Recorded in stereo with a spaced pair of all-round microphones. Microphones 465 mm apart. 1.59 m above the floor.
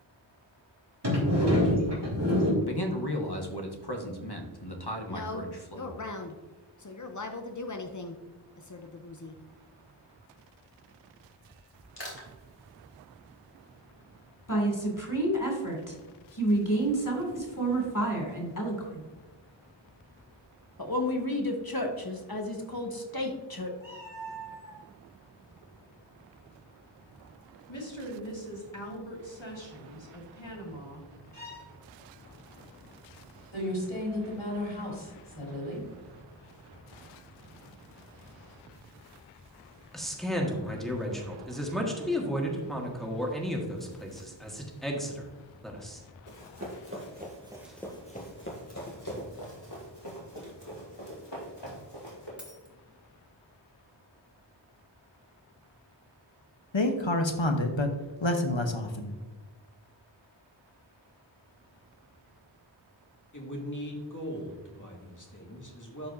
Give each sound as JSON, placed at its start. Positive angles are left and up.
{"t": 1.0, "sound": "a sliding door", "side_deg": -60, "distance_m": 2.5}
{"t": 2.6, "sound": "a man speaking", "side_deg": 55, "distance_m": 1.2}
{"t": 5.1, "sound": "a woman speaking", "side_deg": 40, "distance_m": 0.6}
{"t": 12.0, "sound": "crushing", "side_deg": 65, "distance_m": 3.0}
{"t": 14.5, "sound": "a woman speaking", "side_deg": 40, "distance_m": 2.5}
{"t": 20.8, "sound": "a woman speaking", "side_deg": 50, "distance_m": 1.2}
{"t": 23.8, "sound": "a cat meowing", "side_deg": 45, "distance_m": 3.5}
{"t": 27.7, "sound": "a woman speaking", "side_deg": 70, "distance_m": 2.0}
{"t": 31.3, "sound": "a violin", "side_deg": 60, "distance_m": 1.8}
{"t": 33.5, "sound": "a woman speaking", "side_deg": 75, "distance_m": 3.5}
{"t": 39.9, "sound": "a man speaking", "side_deg": 0, "distance_m": 1.5}
{"t": 46.3, "sound": "running footsteps", "side_deg": -40, "distance_m": 2.0}
{"t": 52.4, "sound": "a dropped coin", "side_deg": 0, "distance_m": 1.5}
{"t": 56.7, "sound": "a man speaking", "side_deg": 70, "distance_m": 0.9}
{"t": 63.3, "sound": "a man speaking", "side_deg": 40, "distance_m": 1.8}